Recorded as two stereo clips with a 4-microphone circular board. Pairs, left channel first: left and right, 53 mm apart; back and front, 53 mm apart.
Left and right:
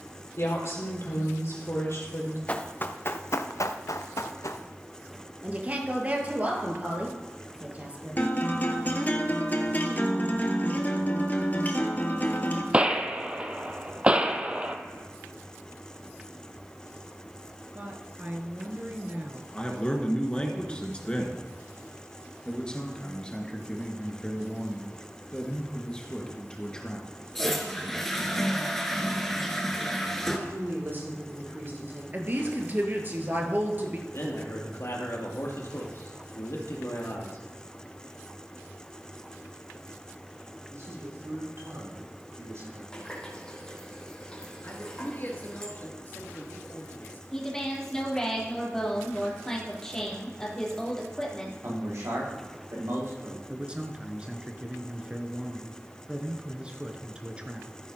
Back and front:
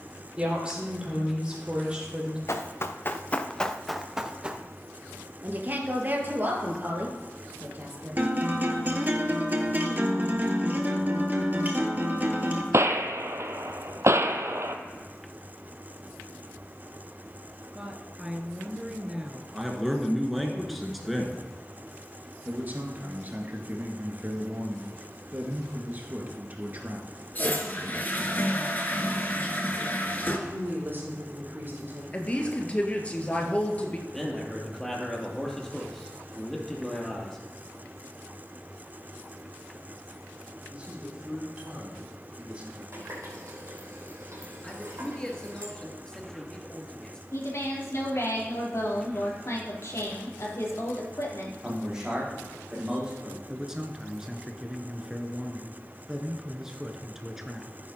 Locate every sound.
0.4 s a woman speaking: 70° left, 3.5 m
2.5 s running footsteps: 155° left, 1.2 m; by 4.6 s 70° left, 1.3 m
5.4 s a woman speaking: 40° right, 2.0 m
8.2 s a guitar: 45° left, 1.1 m
12.7 s a gunshot: 25° right, 0.7 m
17.8 s a woman speaking: 65° right, 1.3 m
19.5 s a man speaking: 90° left, 1.4 m
22.4 s a man speaking: 25° left, 1.8 m
27.4 s a toilet flushing: 170° left, 1.4 m
30.5 s a woman speaking: 45° right, 4.5 m
32.1 s a woman speaking: 125° right, 1.8 m
34.1 s a man speaking: 100° left, 2.5 m
40.7 s a man speaking: 65° right, 5 m
42.9 s a running tap: 15° left, 3 m
44.6 s a man speaking: 115° left, 2 m
47.3 s a woman speaking: 170° left, 3.5 m
51.6 s a man speaking: 75° right, 4.5 m
53.5 s a man speaking: 65° right, 1.1 m